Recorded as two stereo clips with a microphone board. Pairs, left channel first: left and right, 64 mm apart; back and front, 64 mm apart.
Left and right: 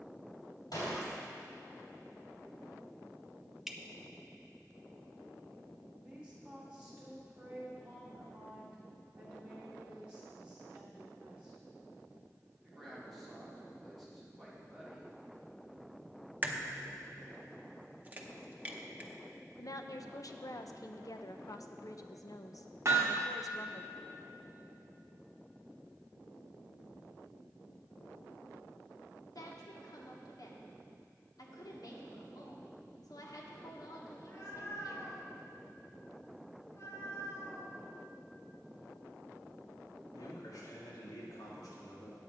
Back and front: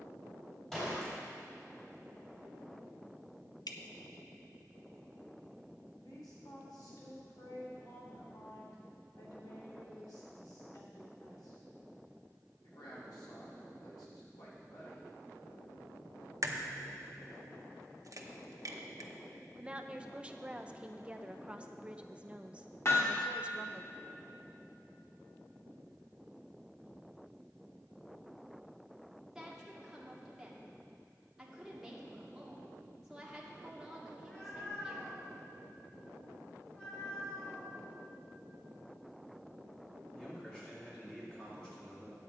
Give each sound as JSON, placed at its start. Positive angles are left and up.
{"t": 0.7, "sound": "a door slam", "azimuth_deg": 100, "distance_m": 4.5}
{"t": 3.7, "sound": "dripping", "azimuth_deg": -175, "distance_m": 0.6}
{"t": 6.0, "sound": "a woman speaking", "azimuth_deg": -160, "distance_m": 3.0}
{"t": 12.6, "sound": "a man speaking", "azimuth_deg": 180, "distance_m": 2.5}
{"t": 16.4, "sound": "a crack", "azimuth_deg": -25, "distance_m": 0.8}
{"t": 19.6, "sound": "a woman speaking", "azimuth_deg": 70, "distance_m": 0.6}
{"t": 22.9, "sound": "hammering", "azimuth_deg": -135, "distance_m": 1.4}
{"t": 29.4, "sound": "a woman speaking", "azimuth_deg": 85, "distance_m": 1.6}
{"t": 34.2, "sound": "a cat meowing", "azimuth_deg": 110, "distance_m": 1.8}
{"t": 40.1, "sound": "a man speaking", "azimuth_deg": 105, "distance_m": 2.5}